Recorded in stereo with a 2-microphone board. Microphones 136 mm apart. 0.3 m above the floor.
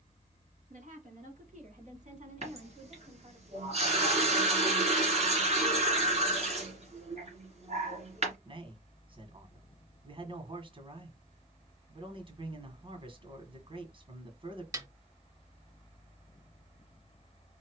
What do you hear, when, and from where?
0.7 s a woman speaking: 70° right (ahead or behind), 3.5 m; by 3.4 s 55° right (ahead or behind), 1.8 m
2.4 s a running tap: 50° right (ahead or behind), 2.5 m
8.4 s a man speaking: 40° right (ahead or behind), 1.8 m
14.7 s a snare drum: 25° right (ahead or behind), 0.8 m